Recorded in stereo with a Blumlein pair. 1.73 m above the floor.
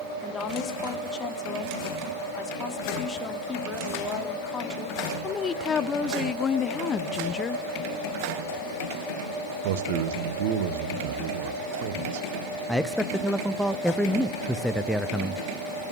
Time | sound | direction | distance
0.2 | a woman speaking | 20° left | 3 m
5.2 | a woman speaking | 20° left | 0.8 m
9.6 | a man speaking | 50° right | 1.3 m
12.7 | a man speaking | straight ahead | 0.8 m